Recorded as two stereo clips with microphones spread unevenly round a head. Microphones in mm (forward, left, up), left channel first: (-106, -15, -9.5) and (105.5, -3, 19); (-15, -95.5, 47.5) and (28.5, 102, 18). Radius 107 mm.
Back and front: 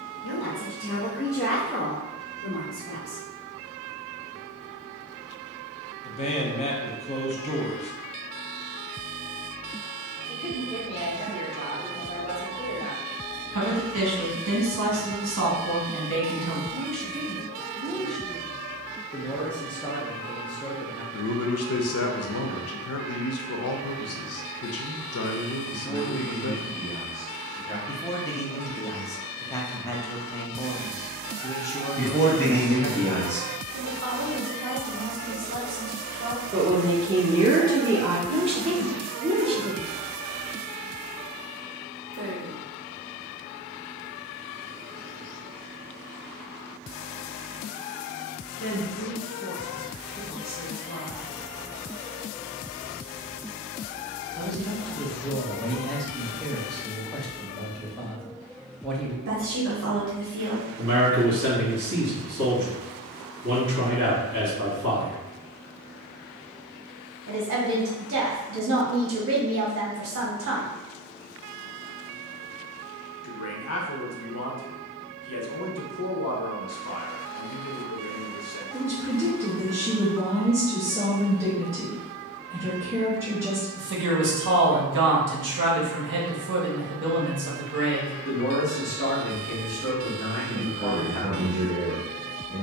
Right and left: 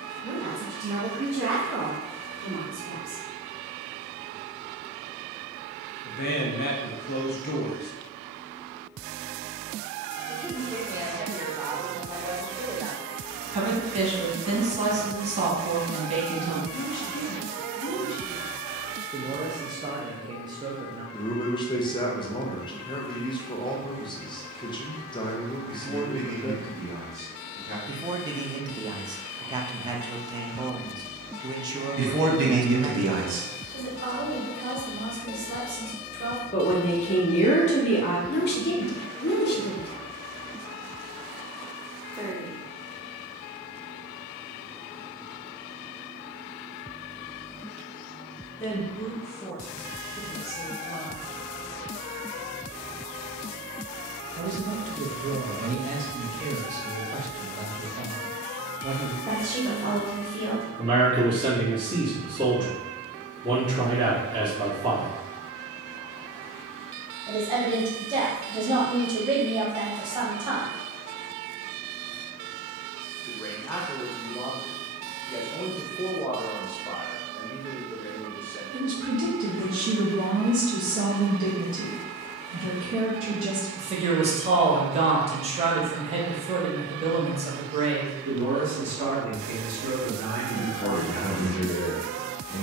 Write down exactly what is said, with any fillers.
You're not such a terrible creature after all, remarked Scraps. The van met with closed doors. You couldn't give me a heavier job because I wasn't good enough. Cover the fish with thin slices of salt pork and baking tofu. Dolores and Scott became struggling. The room in which they sat was large, apparently used for all purposes. Kitchen, dining room, before digging into the ice. Before digging into the ice, the captain had to obtain borings to ensure. Before digging into the ice. And the following supplies the must be slept since twelve. But when they came nearer to the ice, no, she didn't. Really, she didn't. Thirty. Then brute forces couldn't save life. I was about to withdraw when he asked me carelessly a question about your father. What he... That's Shiva followed in the field. America was sending a seasoned soldier, one tried out as by fire. It is evident death does not mean to rid me of them for some time. To bring afterwards you want, he has only to pour water on the spire. It was predicted that she would rise to sovereign dignity, and her character just... The figure was tall and gaunt and shrouded from head to foot in the habiliments of the grave. Dolores and Starling came a stroke of nine and departed out into the air.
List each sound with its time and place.
0.2 s a woman speaking: 160° left, 1.1 m; by 3.2 s 50° left, 1.8 m
6.0 s a man speaking: 135° right, 0.7 m
10.3 s a woman speaking: 145° left, 0.7 m
13.5 s a woman speaking: 25° left, 1.3 m
16.7 s a woman speaking: 95° right, 0.7 m
19.1 s a man speaking: 115° left, 0.5 m
21.1 s a man speaking: 175° right, 0.5 m
25.7 s a man speaking: 110° left, 1.4 m
27.9 s a man speaking: 125° left, 0.5 m
31.9 s a man speaking: 105° left, 0.9 m
33.7 s a woman speaking: 50° left, 1.8 m
36.5 s a woman speaking: 70° right, 0.5 m
38.3 s a woman speaking: 65° right, 0.7 m
42.1 s a woman speaking: 15° left, 0.7 m
48.6 s a woman speaking: 175° right, 0.8 m
54.4 s a man speaking: 105° left, 0.7 m
59.2 s a woman speaking: 15° left, 0.9 m
60.8 s a man speaking: 35° left, 1.6 m
67.3 s a woman speaking: 20° left, 1.0 m
73.2 s a man speaking: 175° left, 0.7 m
78.7 s a woman speaking: 85° left, 1.0 m
83.8 s a man speaking: 35° left, 1.1 m
88.2 s a man speaking: 115° left, 1.5 m
90.5 s a man speaking: 55° right, 0.6 m